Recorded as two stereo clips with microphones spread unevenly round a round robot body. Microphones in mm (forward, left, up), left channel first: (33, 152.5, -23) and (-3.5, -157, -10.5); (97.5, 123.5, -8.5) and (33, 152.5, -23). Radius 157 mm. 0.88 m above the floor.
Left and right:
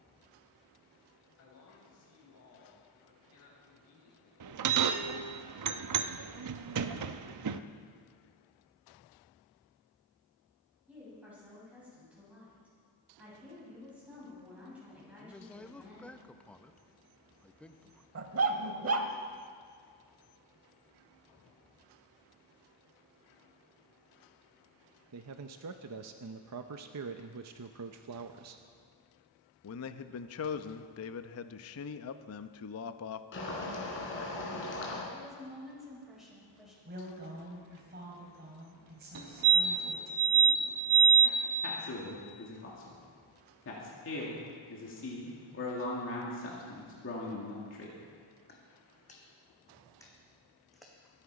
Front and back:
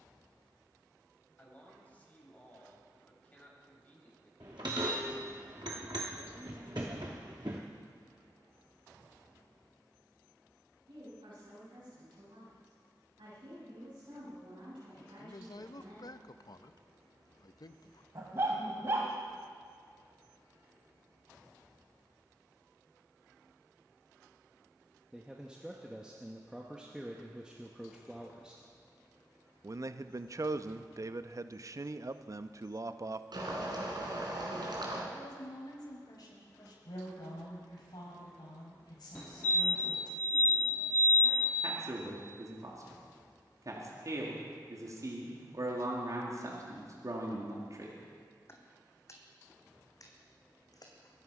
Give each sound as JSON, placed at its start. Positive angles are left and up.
{"t": 1.4, "sound": "a man speaking", "azimuth_deg": 40, "distance_m": 5.5}
{"t": 4.4, "sound": "a bell", "azimuth_deg": -135, "distance_m": 0.6}
{"t": 10.9, "sound": "a woman speaking", "azimuth_deg": 175, "distance_m": 7.0}
{"t": 15.2, "sound": "a man speaking", "azimuth_deg": 0, "distance_m": 0.6}
{"t": 18.1, "sound": "a dog barking", "azimuth_deg": -135, "distance_m": 1.1}
{"t": 25.1, "sound": "a man speaking", "azimuth_deg": -125, "distance_m": 0.6}
{"t": 29.6, "sound": "a man speaking", "azimuth_deg": 125, "distance_m": 0.7}
{"t": 33.3, "sound": "boiling", "azimuth_deg": 140, "distance_m": 3.5}
{"t": 35.1, "sound": "a woman speaking", "azimuth_deg": -10, "distance_m": 4.5}
{"t": 36.9, "sound": "a woman speaking", "azimuth_deg": -40, "distance_m": 4.5}
{"t": 39.1, "sound": "a fire alarm", "azimuth_deg": -105, "distance_m": 3.0}
{"t": 41.6, "sound": "a man speaking", "azimuth_deg": 130, "distance_m": 2.0}
{"t": 48.5, "sound": "footsteps", "azimuth_deg": 25, "distance_m": 3.0}